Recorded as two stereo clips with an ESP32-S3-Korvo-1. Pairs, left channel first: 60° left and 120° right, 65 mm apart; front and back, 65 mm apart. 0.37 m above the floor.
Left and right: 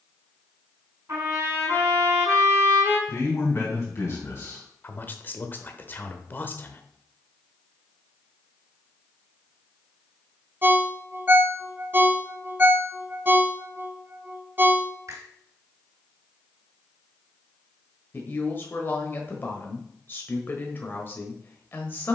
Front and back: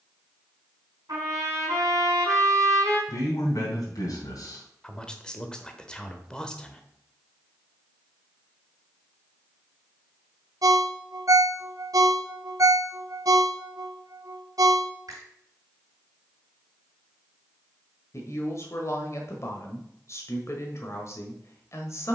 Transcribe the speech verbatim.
They were men of business. How much this looks like the town of Boston. The eels were lying at the bottom, stupid and drowsy, and some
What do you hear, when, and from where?
1.1 s a trumpet: 165° right, 3.5 m
3.1 s a man speaking: 20° left, 3 m
4.8 s a man speaking: 65° left, 1.0 m
10.6 s a ringtone: 175° right, 0.8 m
15.1 s a finger snap: 155° right, 3.5 m
18.1 s a woman speaking: 15° left, 1.3 m